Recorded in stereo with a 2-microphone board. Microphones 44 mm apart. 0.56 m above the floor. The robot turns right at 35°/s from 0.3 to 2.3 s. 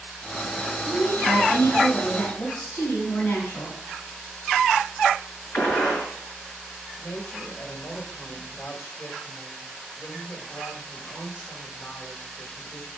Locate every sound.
0.9 s a woman speaking: 40° left, 5 m; by 3.8 s 90° left, 5 m
5.5 s a gunshot: 75° left (ahead or behind), 4.5 m
7.0 s a woman speaking: 65° left (ahead or behind), 3 m